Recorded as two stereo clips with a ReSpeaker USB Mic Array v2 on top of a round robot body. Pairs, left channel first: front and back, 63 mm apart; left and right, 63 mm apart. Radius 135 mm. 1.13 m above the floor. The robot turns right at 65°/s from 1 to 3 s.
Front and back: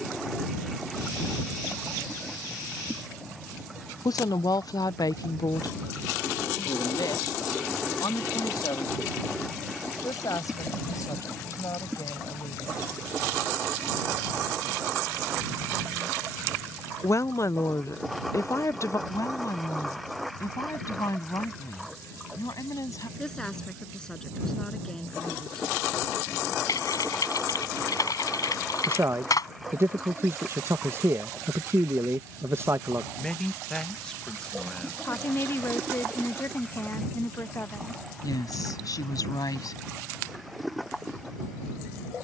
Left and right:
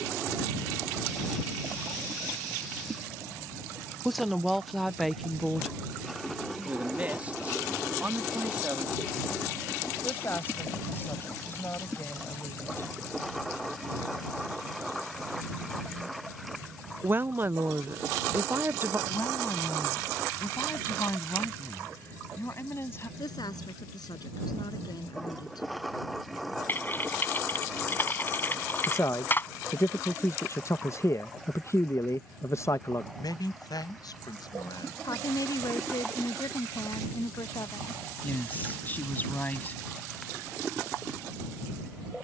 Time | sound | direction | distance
4.0 | a woman speaking | straight ahead | ?
6.7 | a man speaking | 20° right | ?
10.0 | a woman speaking | 35° left | ?
17.0 | a woman speaking | 35° right | ?
19.1 | a woman speaking | 40° left | ?
23.2 | a woman speaking | 80° left | ?
26.7 | typing on a keyboard | 30° left | ?
28.9 | a man speaking | 135° left | ?
33.2 | a man speaking | 80° left | ?
35.0 | a woman speaking | 55° left | ?
38.2 | a woman speaking | 30° left | ?